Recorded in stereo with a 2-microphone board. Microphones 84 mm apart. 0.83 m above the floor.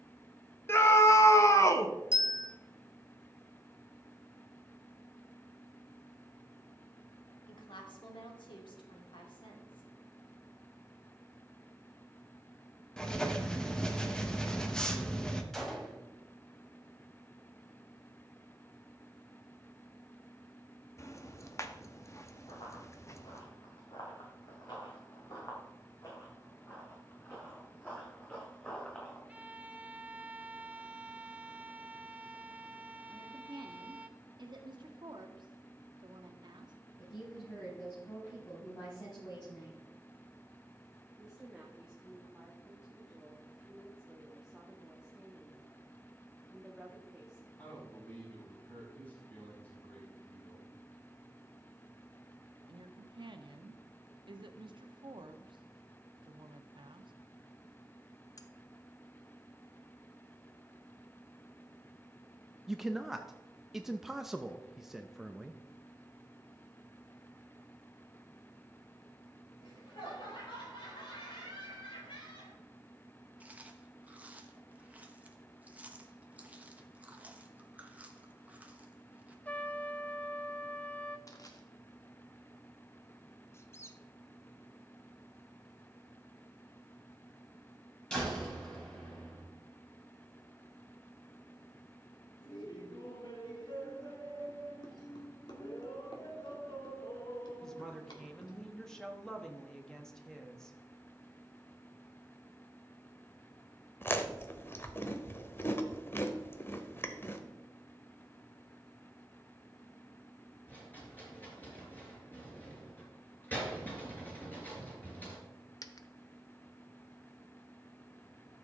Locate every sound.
0.7 s a scream: 30° left (ahead or behind), 1.1 m; by 1.9 s 35° left (ahead or behind), 1.1 m
2.1 s a bell: 85° right, 1.1 m
7.5 s a woman speaking: 70° left (ahead or behind), 2.5 m
13.0 s writing: 10° left (ahead or behind), 1.0 m
15.5 s a gunshot: 5° left (ahead or behind), 2 m
21.0 s ticking: 35° left (ahead or behind), 0.8 m
22.5 s running footsteps: 80° left, 4 m; by 29.2 s 15° left (ahead or behind), 6 m
29.3 s a violin: 15° right (ahead or behind), 0.6 m
33.1 s a woman speaking: 65° right (ahead or behind), 1.8 m
37.0 s a woman speaking: 55° left (ahead or behind), 6 m
41.2 s a woman speaking: 10° right (ahead or behind), 1.5 m
47.6 s a man speaking: 20° left (ahead or behind), 6 m
52.7 s a woman speaking: 70° right (ahead or behind), 1.1 m
58.4 s cutlery clinking: 45° left (ahead or behind), 0.7 m
62.7 s a man speaking: 5° right (ahead or behind), 0.6 m
69.6 s laughter: 75° left (ahead or behind), 4.5 m
73.4 s chewing: 20° right (ahead or behind), 1.0 m
79.5 s a trumpet: 20° left (ahead or behind), 0.9 m
81.3 s crushing: 45° left (ahead or behind), 1.4 m
83.5 s a squeak: 30° left (ahead or behind), 0.8 m
88.1 s a door slam: 10° left (ahead or behind), 4 m
92.4 s laughter: 60° left (ahead or behind), 2.5 m
97.6 s a woman speaking: 5° left (ahead or behind), 1.3 m
104.0 s chewing: 25° left (ahead or behind), 0.9 m
110.7 s a rattle: 20° left (ahead or behind), 3 m
115.8 s a dropped coin: 45° left (ahead or behind), 0.7 m